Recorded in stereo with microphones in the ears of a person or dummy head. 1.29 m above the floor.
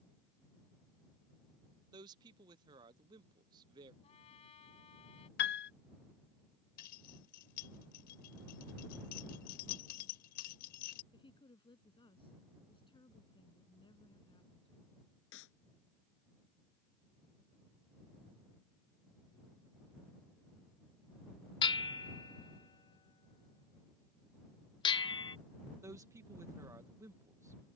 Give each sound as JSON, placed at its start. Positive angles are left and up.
{"t": 1.9, "sound": "a man speaking", "side_deg": -20}
{"t": 4.0, "sound": "a trumpet", "side_deg": 30}
{"t": 5.4, "sound": "a piano", "side_deg": 50}
{"t": 6.8, "sound": "keys jangling", "side_deg": 55}
{"t": 11.1, "sound": "a woman speaking", "side_deg": 25}
{"t": 15.3, "sound": "a clap", "side_deg": 75}
{"t": 21.6, "sound": "a bell", "side_deg": 25}
{"t": 25.8, "sound": "a man speaking", "side_deg": -15}